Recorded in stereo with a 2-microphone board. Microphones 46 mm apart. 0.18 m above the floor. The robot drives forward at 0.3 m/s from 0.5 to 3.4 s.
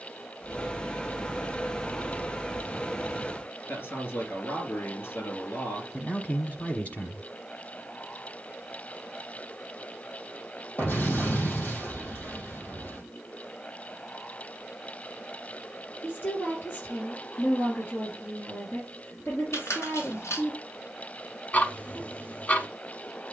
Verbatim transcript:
That sounds like a robbery instead of a law. It now came to Spivey's turn. He still wagged his tail, no longer joyfully, however, but with his sad and teeth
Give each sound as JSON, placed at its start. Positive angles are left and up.
{"t": 3.7, "sound": "a man speaking", "side_deg": 55, "distance_m": 2.5}
{"t": 5.9, "sound": "a man speaking", "side_deg": 35, "distance_m": 1.1}
{"t": 10.8, "sound": "an explosion", "side_deg": 45, "distance_m": 3.5}
{"t": 16.0, "sound": "a woman speaking", "side_deg": 45, "distance_m": 2.5}
{"t": 19.5, "sound": "a squeak", "side_deg": 80, "distance_m": 2.0}
{"t": 21.5, "sound": "ticking", "side_deg": 30, "distance_m": 0.9}